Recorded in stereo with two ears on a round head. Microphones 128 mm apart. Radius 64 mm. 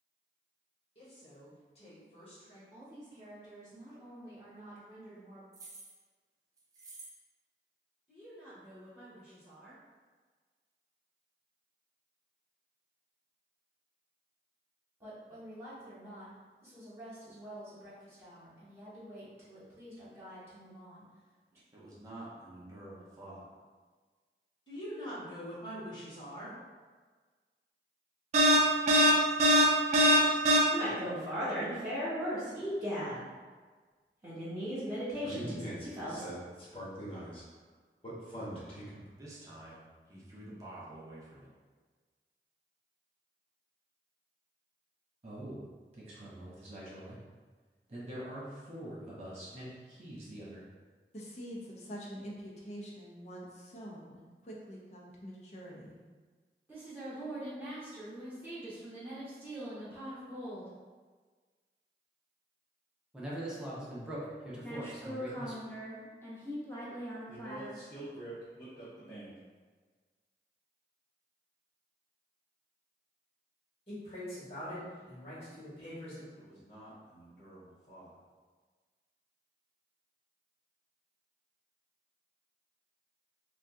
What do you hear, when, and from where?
0.9 s a woman speaking: 40° left (ahead or behind), 1.3 m
2.7 s a woman speaking: 20° right (ahead or behind), 0.8 m
5.5 s keys jangling: 25° right (ahead or behind), 0.6 m
8.1 s a woman speaking: centre (ahead or behind), 1.0 m
15.0 s a woman speaking: 20° right (ahead or behind), 1.3 m
21.7 s a man speaking: 25° right (ahead or behind), 0.8 m
24.7 s a woman speaking: 30° left (ahead or behind), 1.1 m
28.3 s an alarm: 45° right (ahead or behind), 0.5 m
30.7 s a woman speaking: 20° right (ahead or behind), 1.2 m
35.2 s a man speaking: 35° left (ahead or behind), 1.0 m
39.2 s a man speaking: 25° right (ahead or behind), 0.7 m
45.2 s a man speaking: 45° right (ahead or behind), 1.3 m
51.1 s a woman speaking: 45° left (ahead or behind), 0.6 m
56.7 s a woman speaking: 10° right (ahead or behind), 0.8 m
63.1 s a man speaking: 5° right (ahead or behind), 0.7 m
64.6 s a woman speaking: 15° left (ahead or behind), 0.8 m
67.3 s a man speaking: 30° left (ahead or behind), 0.7 m
73.9 s a man speaking: 40° left (ahead or behind), 1.5 m
76.3 s a man speaking: 70° left (ahead or behind), 1.1 m